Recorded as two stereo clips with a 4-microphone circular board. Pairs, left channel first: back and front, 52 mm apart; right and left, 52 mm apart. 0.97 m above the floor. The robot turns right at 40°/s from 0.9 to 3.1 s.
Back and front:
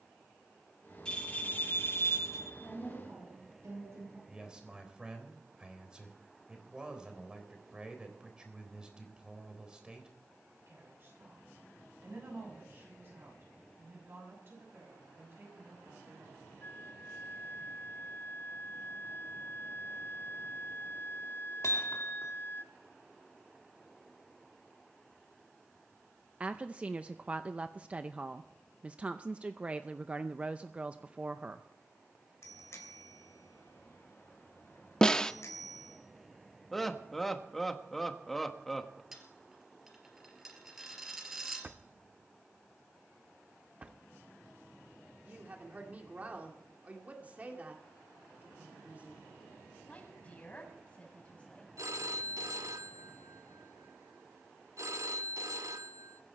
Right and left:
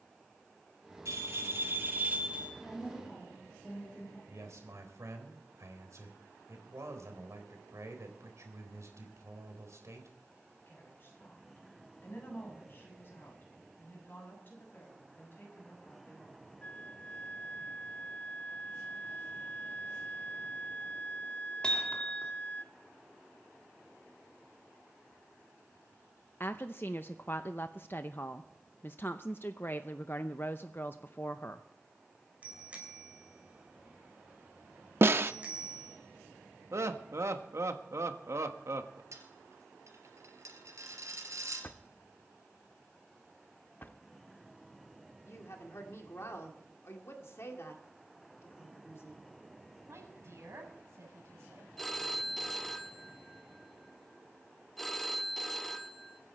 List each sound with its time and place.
1.1 s a bell: 105° left, 7 m; by 2.5 s 165° left, 7 m
2.6 s a woman speaking: 35° right, 9.5 m; by 4.2 s 15° right, 9.5 m
4.3 s a man speaking: 70° left, 3.5 m
10.6 s a woman speaking: 45° right, 7.5 m
16.6 s a flute: 145° right, 1.3 m
21.6 s hammering: 160° right, 1.7 m
26.4 s a woman speaking: 60° right, 0.6 m
32.4 s a bicycle bell: 155° left, 3.5 m
35.0 s a snare drum: 105° left, 0.6 m
36.7 s laughter: 95° left, 1.4 m
39.1 s a dropped coin: 80° left, 3 m
41.6 s a drawer: 60° right, 0.7 m
45.2 s a woman speaking: 60° right, 2 m
49.9 s a woman speaking: 115° left, 7.5 m
51.8 s a phone ringing: 5° right, 0.9 m